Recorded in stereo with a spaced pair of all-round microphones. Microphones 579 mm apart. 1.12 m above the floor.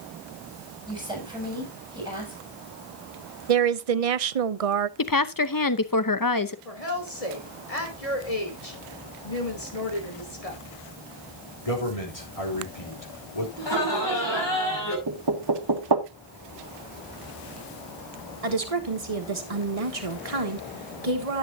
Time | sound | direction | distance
0.9 | a woman speaking | 5° right (ahead or behind) | 7 m
3.5 | a woman speaking | 75° right (ahead or behind) | 0.6 m
5.0 | a woman speaking | 35° left (ahead or behind) | 0.8 m
6.7 | a woman speaking | 80° left | 3 m
11.7 | a man speaking | 75° left (ahead or behind) | 3.5 m
13.6 | laughter | 50° left (ahead or behind) | 7.5 m
15.1 | knocking | 40° right (ahead or behind) | 1.1 m
18.4 | a woman speaking | 75° right (ahead or behind) | 1.4 m